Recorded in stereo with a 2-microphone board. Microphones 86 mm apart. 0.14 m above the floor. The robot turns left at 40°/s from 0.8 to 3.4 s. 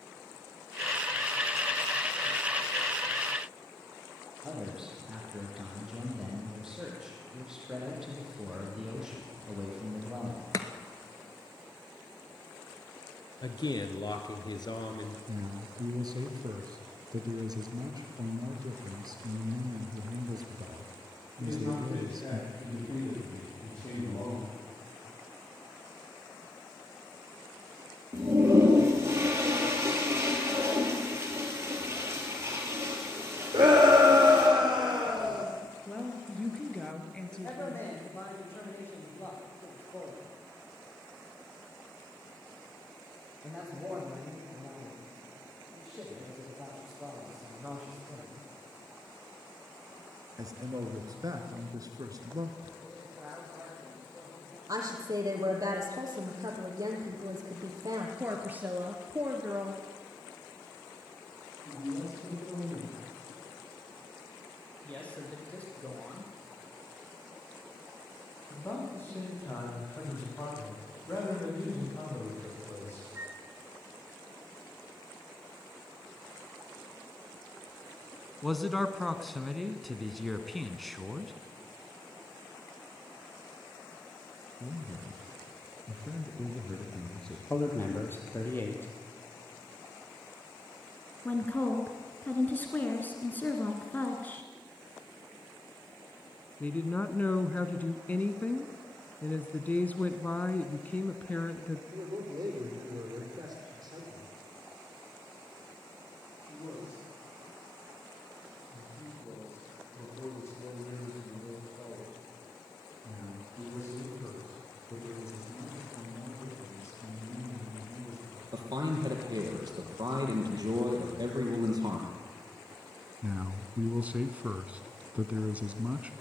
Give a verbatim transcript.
Others, after a time, joined them in their search, which spread out to the floor of the ocean, away from the dwelling. Again, locking his arm in... Now, he will say first that there is as much or more difference in the man who handles the dog as there is between them all. And that's more than anything I want. You should, because it's about to swallow some nauseous thing. As Emma looks back on this first look, I should say they were about as wholesome a couple of young people as could be found. Poor Priscilla. Poor girl. Yes, so just go on. About the same time, Hunter's apartment, rather than using combo took place. Was it our proximity to these European shores? One day, a friend overheard a conversation. Colored members, thirty-eight. When cold, cut into squares and serve like fudge. They did not know how to do anything, and as the days went by, it became apparent that they were both laboring for a repressed excitement. He was. A fine head of hair is the pride and joy of every woman's heart. Now, we will say first that there is as much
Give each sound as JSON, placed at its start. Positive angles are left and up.
{"t": 4.4, "sound": "a man speaking", "side_deg": -10, "distance_m": 6.0}
{"t": 10.5, "sound": "chopping", "side_deg": 45, "distance_m": 1.4}
{"t": 13.4, "sound": "a man speaking", "side_deg": 55, "distance_m": 2.0}
{"t": 15.3, "sound": "a man speaking", "side_deg": -50, "distance_m": 2.5}
{"t": 21.4, "sound": "a man speaking", "side_deg": 45, "distance_m": 8.5}
{"t": 28.1, "sound": "a toilet flushing", "side_deg": -35, "distance_m": 3.5}
{"t": 33.5, "sound": "a shout", "side_deg": -60, "distance_m": 4.0}
{"t": 35.9, "sound": "a woman speaking", "side_deg": 10, "distance_m": 3.0}
{"t": 37.3, "sound": "a man speaking", "side_deg": 25, "distance_m": 6.5}
{"t": 43.4, "sound": "a man speaking", "side_deg": 0, "distance_m": 9.0}
{"t": 50.4, "sound": "a man speaking", "side_deg": -45, "distance_m": 2.5}
{"t": 52.8, "sound": "a woman speaking", "side_deg": 5, "distance_m": 5.5}
{"t": 54.7, "sound": "a woman speaking", "side_deg": -40, "distance_m": 4.0}
{"t": 58.2, "sound": "a woman speaking", "side_deg": -20, "distance_m": 2.0}
{"t": 61.6, "sound": "a man speaking", "side_deg": 40, "distance_m": 10.0}
{"t": 64.8, "sound": "a man speaking", "side_deg": 15, "distance_m": 6.0}
{"t": 68.5, "sound": "a man speaking", "side_deg": 30, "distance_m": 8.0}
{"t": 73.2, "sound": "a flute", "side_deg": -30, "distance_m": 1.7}
{"t": 78.4, "sound": "a man speaking", "side_deg": 0, "distance_m": 1.2}
{"t": 84.6, "sound": "a man speaking", "side_deg": 10, "distance_m": 2.5}
{"t": 87.5, "sound": "a man speaking", "side_deg": 25, "distance_m": 3.5}
{"t": 91.2, "sound": "a woman speaking", "side_deg": 20, "distance_m": 1.9}
{"t": 96.6, "sound": "a woman speaking", "side_deg": 20, "distance_m": 1.1}
{"t": 101.9, "sound": "a man speaking", "side_deg": -45, "distance_m": 5.0}
{"t": 106.4, "sound": "a man speaking", "side_deg": 30, "distance_m": 7.0}
{"t": 113.0, "sound": "a man speaking", "side_deg": 35, "distance_m": 8.0}
{"t": 118.5, "sound": "a man speaking", "side_deg": -50, "distance_m": 3.5}
{"t": 123.2, "sound": "a man speaking", "side_deg": -15, "distance_m": 1.0}